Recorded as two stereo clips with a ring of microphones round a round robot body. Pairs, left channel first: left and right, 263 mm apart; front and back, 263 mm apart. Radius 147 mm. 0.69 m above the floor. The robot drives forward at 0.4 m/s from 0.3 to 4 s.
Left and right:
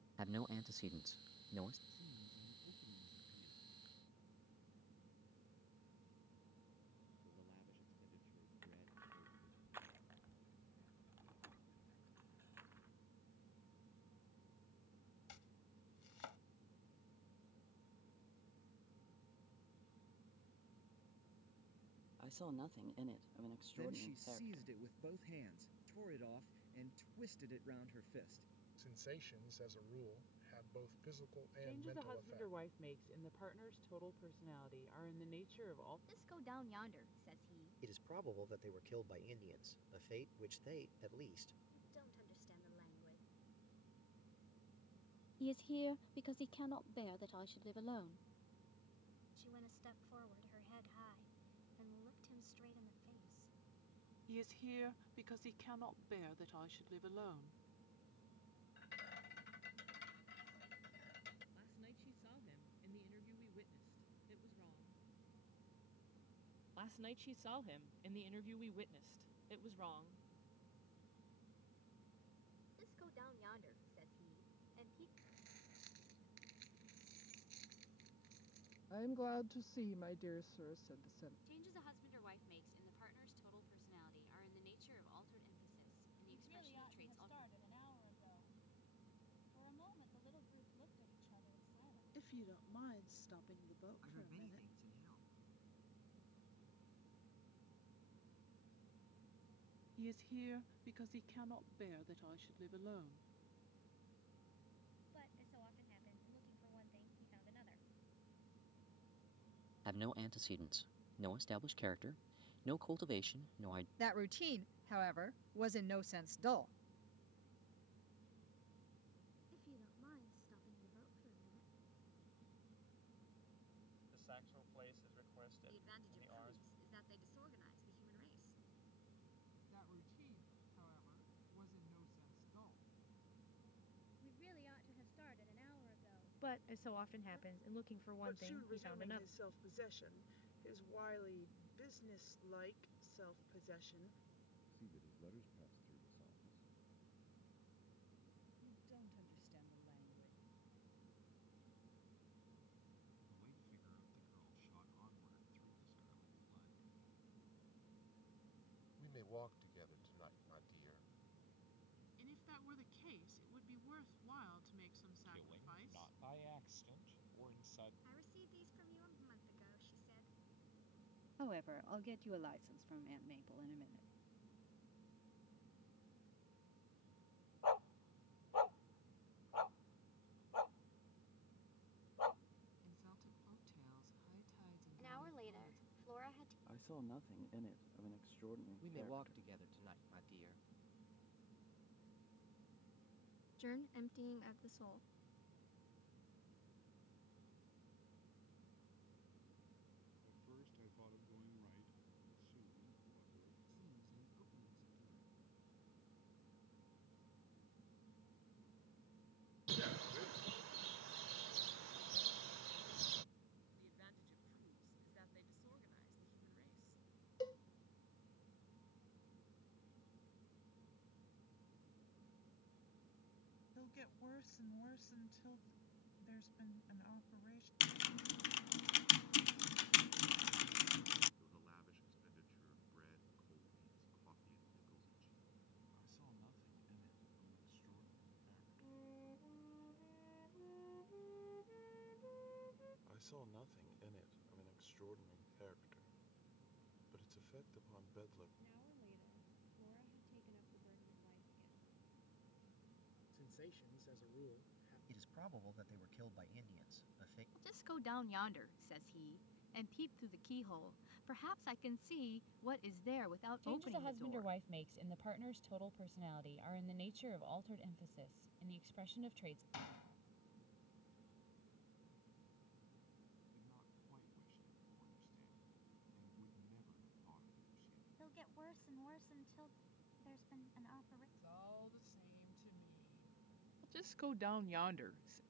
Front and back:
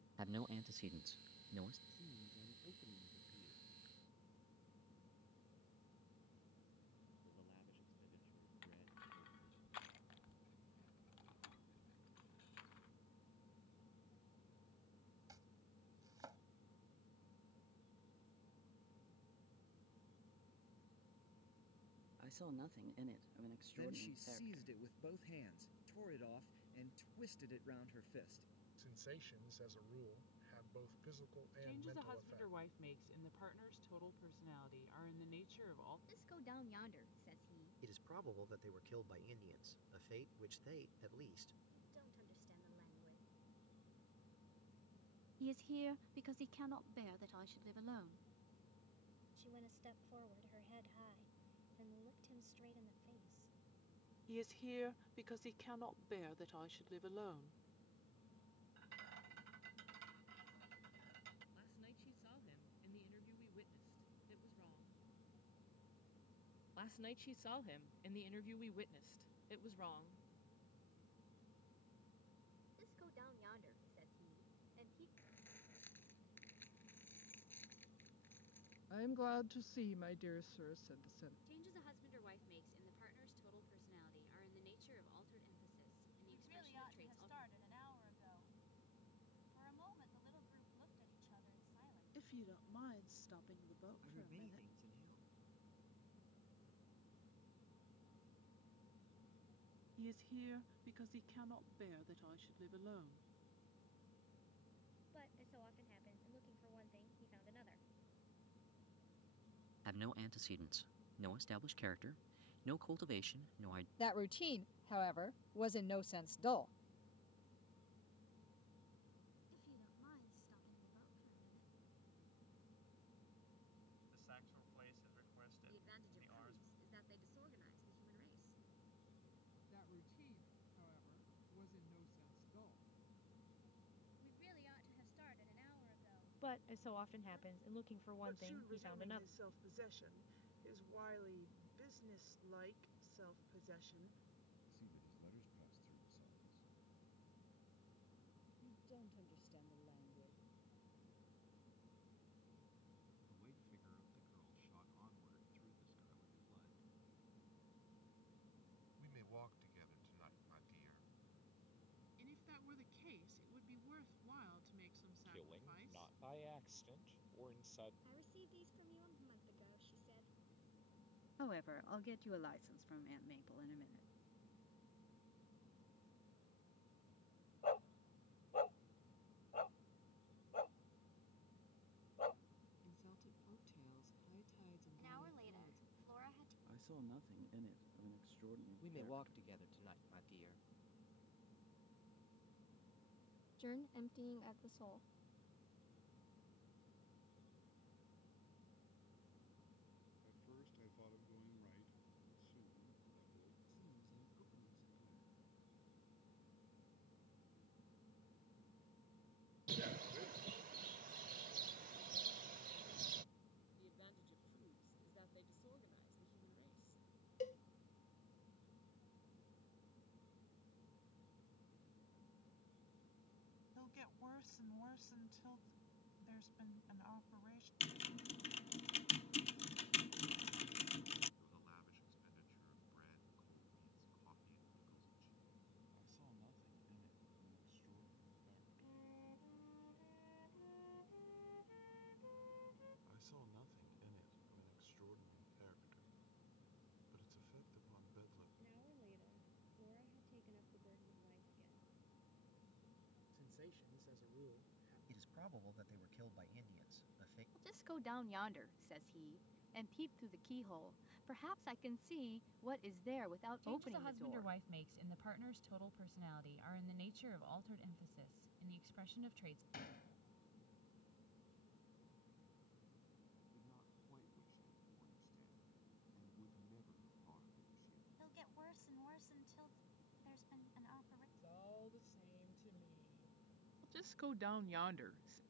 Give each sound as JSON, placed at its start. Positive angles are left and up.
{"t": 0.2, "sound": "a man speaking", "azimuth_deg": -135}
{"t": 1.9, "sound": "a man speaking", "azimuth_deg": -80}
{"t": 7.2, "sound": "a man speaking", "azimuth_deg": -35}
{"t": 8.6, "sound": "crushing", "azimuth_deg": -5}
{"t": 15.3, "sound": "chopping", "azimuth_deg": 100}
{"t": 22.2, "sound": "a man speaking", "azimuth_deg": -150}
{"t": 23.8, "sound": "a man speaking", "azimuth_deg": -35}
{"t": 28.8, "sound": "a man speaking", "azimuth_deg": -140}
{"t": 31.6, "sound": "a woman speaking", "azimuth_deg": 5}
{"t": 36.1, "sound": "a woman speaking", "azimuth_deg": -5}
{"t": 37.8, "sound": "a man speaking", "azimuth_deg": -150}
{"t": 41.7, "sound": "a woman speaking", "azimuth_deg": 130}
{"t": 45.4, "sound": "a woman speaking", "azimuth_deg": 160}
{"t": 49.4, "sound": "a woman speaking", "azimuth_deg": -115}
{"t": 54.3, "sound": "a woman speaking", "azimuth_deg": -90}
{"t": 58.8, "sound": "a rattle", "azimuth_deg": 140}
{"t": 61.5, "sound": "a woman speaking", "azimuth_deg": -35}
{"t": 66.8, "sound": "a woman speaking", "azimuth_deg": -40}
{"t": 72.8, "sound": "a woman speaking", "azimuth_deg": -135}
{"t": 75.2, "sound": "keys jangling", "azimuth_deg": -85}
{"t": 78.9, "sound": "a woman speaking", "azimuth_deg": 15}
{"t": 81.5, "sound": "a woman speaking", "azimuth_deg": 55}
{"t": 86.3, "sound": "a woman speaking", "azimuth_deg": 20}
{"t": 92.1, "sound": "a woman speaking", "azimuth_deg": 45}
{"t": 94.0, "sound": "a man speaking", "azimuth_deg": -120}
{"t": 100.0, "sound": "a woman speaking", "azimuth_deg": -140}
{"t": 105.1, "sound": "a woman speaking", "azimuth_deg": -85}
{"t": 109.8, "sound": "a man speaking", "azimuth_deg": -160}
{"t": 114.0, "sound": "a woman speaking", "azimuth_deg": -65}
{"t": 119.5, "sound": "a woman speaking", "azimuth_deg": -5}
{"t": 124.1, "sound": "a man speaking", "azimuth_deg": -160}
{"t": 125.6, "sound": "a woman speaking", "azimuth_deg": -130}
{"t": 129.7, "sound": "a woman speaking", "azimuth_deg": -55}
{"t": 134.2, "sound": "a woman speaking", "azimuth_deg": 5}
{"t": 136.4, "sound": "a woman speaking", "azimuth_deg": 50}
{"t": 138.2, "sound": "a woman speaking", "azimuth_deg": 130}
{"t": 144.7, "sound": "a man speaking", "azimuth_deg": 5}
{"t": 148.6, "sound": "a woman speaking", "azimuth_deg": -70}
{"t": 153.3, "sound": "a man speaking", "azimuth_deg": -95}
{"t": 159.0, "sound": "a man speaking", "azimuth_deg": 160}
{"t": 162.2, "sound": "a woman speaking", "azimuth_deg": -130}
{"t": 165.2, "sound": "a man speaking", "azimuth_deg": -90}
{"t": 168.0, "sound": "a woman speaking", "azimuth_deg": -110}
{"t": 171.4, "sound": "a woman speaking", "azimuth_deg": -35}
{"t": 177.6, "sound": "a dog barking", "azimuth_deg": 65}
{"t": 182.8, "sound": "a woman speaking", "azimuth_deg": -65}
{"t": 185.0, "sound": "a woman speaking", "azimuth_deg": 175}
{"t": 186.7, "sound": "a man speaking", "azimuth_deg": 170}
{"t": 188.8, "sound": "a man speaking", "azimuth_deg": -45}
{"t": 193.6, "sound": "a woman speaking", "azimuth_deg": 70}
{"t": 200.2, "sound": "a man speaking", "azimuth_deg": -40}
{"t": 203.7, "sound": "a man speaking", "azimuth_deg": -40}
{"t": 209.7, "sound": "a bird", "azimuth_deg": -125}
{"t": 213.7, "sound": "a woman speaking", "azimuth_deg": -70}
{"t": 217.4, "sound": "a cowbell", "azimuth_deg": 30}
{"t": 223.8, "sound": "a woman speaking", "azimuth_deg": 30}
{"t": 227.8, "sound": "typing on a keyboard", "azimuth_deg": 70}
{"t": 231.4, "sound": "a man speaking", "azimuth_deg": -5}
{"t": 235.9, "sound": "a man speaking", "azimuth_deg": -120}
{"t": 238.8, "sound": "a flute", "azimuth_deg": 5}
{"t": 243.1, "sound": "a man speaking", "azimuth_deg": 180}
{"t": 248.6, "sound": "a woman speaking", "azimuth_deg": -120}
{"t": 253.3, "sound": "a man speaking", "azimuth_deg": 130}
{"t": 255.1, "sound": "a man speaking", "azimuth_deg": -135}
{"t": 257.6, "sound": "a woman speaking", "azimuth_deg": 90}
{"t": 263.6, "sound": "a woman speaking", "azimuth_deg": -155}
{"t": 269.7, "sound": "a door slam", "azimuth_deg": 60}
{"t": 273.5, "sound": "a man speaking", "azimuth_deg": -80}
{"t": 278.2, "sound": "a woman speaking", "azimuth_deg": 5}
{"t": 281.4, "sound": "a woman speaking", "azimuth_deg": 65}
{"t": 283.8, "sound": "a woman speaking", "azimuth_deg": -140}